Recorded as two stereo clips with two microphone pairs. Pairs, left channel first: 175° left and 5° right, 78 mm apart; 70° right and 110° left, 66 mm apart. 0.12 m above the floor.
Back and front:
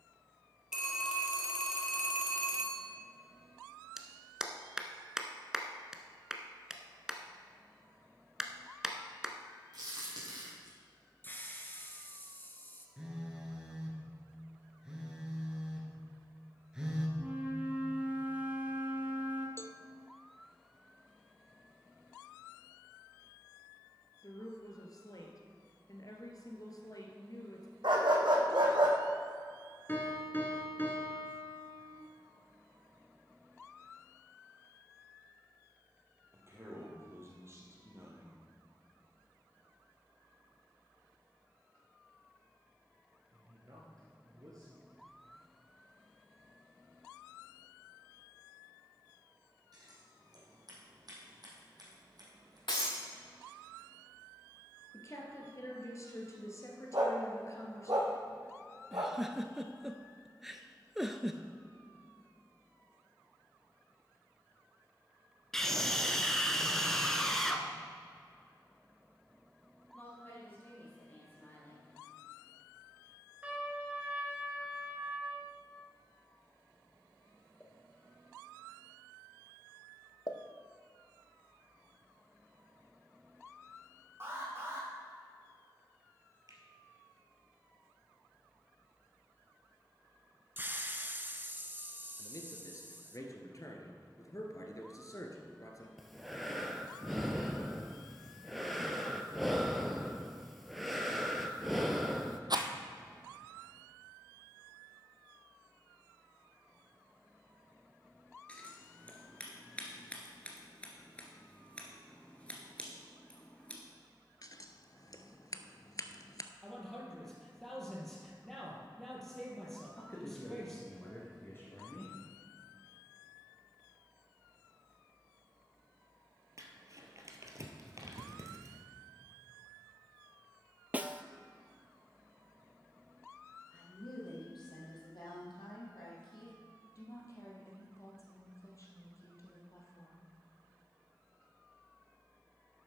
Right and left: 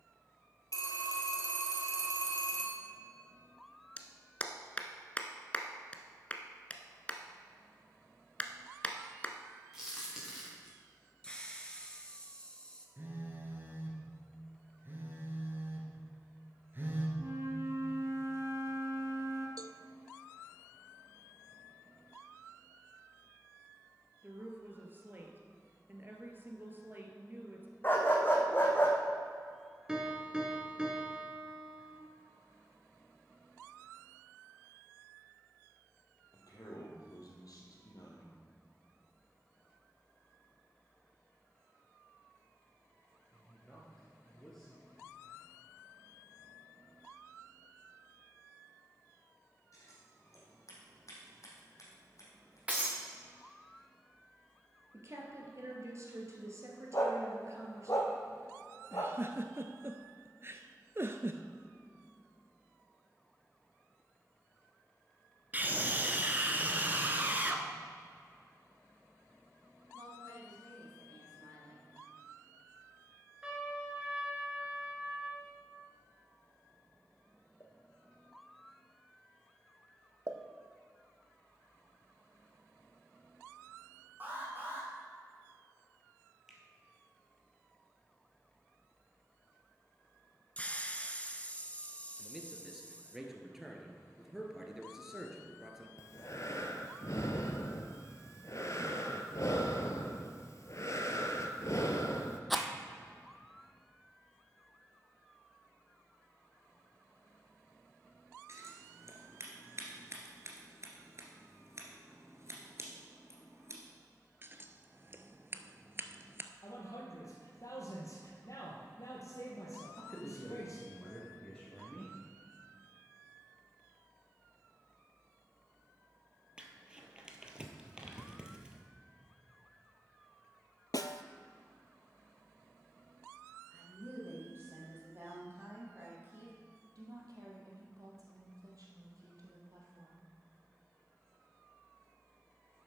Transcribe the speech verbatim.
The roof was of slate, and every single slate knew its... A carol was in sixty-nine. And he knocked and listened. The captain introduced her to the secretary of the Congress. In the midst of this, Rachel returned. With her party, there was a surgeon who brought some... I want hundreds, thousands, now, now to save myself. How could this disgrace? Where you assure me? I knew that each scent was a Valentine, cried Keith. Do not carry any thoughts of infection with you to the platform.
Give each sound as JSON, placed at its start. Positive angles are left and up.
{"t": 0.7, "sound": "a phone ringing", "azimuth_deg": -85, "distance_m": 1.8}
{"t": 4.0, "sound": "a clap", "azimuth_deg": -70, "distance_m": 0.9}
{"t": 9.7, "sound": "a crack", "azimuth_deg": 25, "distance_m": 4.5}
{"t": 11.2, "sound": "a hiss", "azimuth_deg": -135, "distance_m": 1.1}
{"t": 13.0, "sound": "a phone buzzing", "azimuth_deg": 70, "distance_m": 1.6}
{"t": 17.2, "sound": "a flute", "azimuth_deg": 65, "distance_m": 1.7}
{"t": 19.6, "sound": "a cowbell", "azimuth_deg": 115, "distance_m": 0.5}
{"t": 24.2, "sound": "a woman speaking", "azimuth_deg": 160, "distance_m": 2.0}
{"t": 27.8, "sound": "a dog barking", "azimuth_deg": -10, "distance_m": 2.0}
{"t": 29.9, "sound": "a piano", "azimuth_deg": 175, "distance_m": 1.5}
{"t": 36.3, "sound": "a man speaking", "azimuth_deg": -60, "distance_m": 3.0}
{"t": 43.3, "sound": "a man speaking", "azimuth_deg": 15, "distance_m": 2.0}
{"t": 49.7, "sound": "scissors", "azimuth_deg": -35, "distance_m": 3.5}
{"t": 52.7, "sound": "breaking glass", "azimuth_deg": 180, "distance_m": 2.5}
{"t": 54.9, "sound": "a woman speaking", "azimuth_deg": 135, "distance_m": 2.5}
{"t": 56.9, "sound": "a dog barking", "azimuth_deg": -35, "distance_m": 2.0}
{"t": 58.9, "sound": "a giggle", "azimuth_deg": 80, "distance_m": 0.7}
{"t": 65.5, "sound": "a scream", "azimuth_deg": 95, "distance_m": 1.1}
{"t": 69.9, "sound": "a woman speaking", "azimuth_deg": 110, "distance_m": 4.0}
{"t": 73.4, "sound": "a trumpet", "azimuth_deg": 50, "distance_m": 1.9}
{"t": 77.6, "sound": "a pop", "azimuth_deg": -110, "distance_m": 1.5}
{"t": 80.3, "sound": "a pop", "azimuth_deg": 145, "distance_m": 1.2}
{"t": 84.2, "sound": "an alarm", "azimuth_deg": 50, "distance_m": 3.5}
{"t": 86.5, "sound": "a finger snap", "azimuth_deg": 25, "distance_m": 2.5}
{"t": 90.6, "sound": "a hiss", "azimuth_deg": -25, "distance_m": 0.7}
{"t": 92.2, "sound": "a man speaking", "azimuth_deg": -165, "distance_m": 1.6}
{"t": 96.0, "sound": "breathing", "azimuth_deg": -95, "distance_m": 0.9}
{"t": 102.5, "sound": "a rattle", "azimuth_deg": 20, "distance_m": 0.9}
{"t": 108.5, "sound": "scissors", "azimuth_deg": 105, "distance_m": 1.8}
{"t": 114.4, "sound": "scissors", "azimuth_deg": 155, "distance_m": 0.6}
{"t": 116.6, "sound": "a man speaking", "azimuth_deg": -100, "distance_m": 2.5}
{"t": 120.0, "sound": "a man speaking", "azimuth_deg": -145, "distance_m": 1.8}
{"t": 126.6, "sound": "crumpling", "azimuth_deg": 35, "distance_m": 1.3}
{"t": 130.9, "sound": "a snare drum", "azimuth_deg": -75, "distance_m": 0.5}
{"t": 133.7, "sound": "a woman speaking", "azimuth_deg": 165, "distance_m": 4.0}
{"t": 136.9, "sound": "a woman speaking", "azimuth_deg": 130, "distance_m": 3.0}